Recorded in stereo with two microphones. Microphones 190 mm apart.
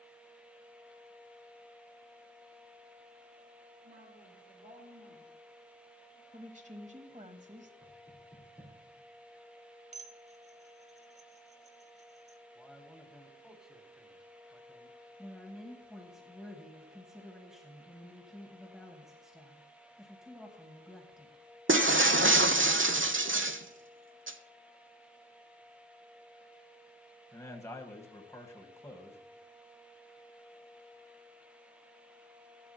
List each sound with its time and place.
3.8 s a woman speaking: 50° right (ahead or behind), 4 m
6.3 s a woman speaking: 35° right (ahead or behind), 1.2 m
7.8 s knocking: 10° right (ahead or behind), 6.5 m
9.9 s dishes clattering: 35° right (ahead or behind), 0.7 m
12.6 s a man speaking: centre (ahead or behind), 1.3 m
15.2 s a woman speaking: centre (ahead or behind), 1.5 m
21.7 s breaking glass: 75° right (ahead or behind), 0.8 m
27.3 s a man speaking: 15° left (ahead or behind), 1.4 m